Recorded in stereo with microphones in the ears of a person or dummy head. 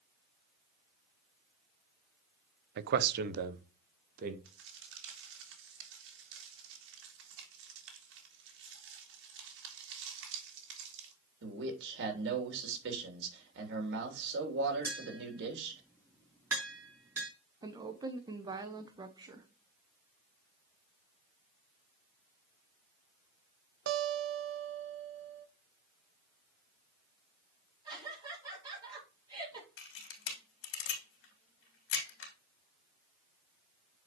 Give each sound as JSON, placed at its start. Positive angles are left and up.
{"t": 2.8, "sound": "a man speaking", "side_deg": -60, "distance_m": 0.7}
{"t": 4.5, "sound": "a crack", "side_deg": -75, "distance_m": 3.0}
{"t": 11.4, "sound": "a man speaking", "side_deg": -75, "distance_m": 3.0}
{"t": 14.8, "sound": "tapping", "side_deg": -20, "distance_m": 5.0}
{"t": 17.6, "sound": "a woman speaking", "side_deg": -20, "distance_m": 1.2}
{"t": 23.9, "sound": "a guitar", "side_deg": -65, "distance_m": 0.8}
{"t": 27.9, "sound": "laughter", "side_deg": -30, "distance_m": 5.0}
{"t": 29.8, "sound": "a camera shutter", "side_deg": 80, "distance_m": 3.5}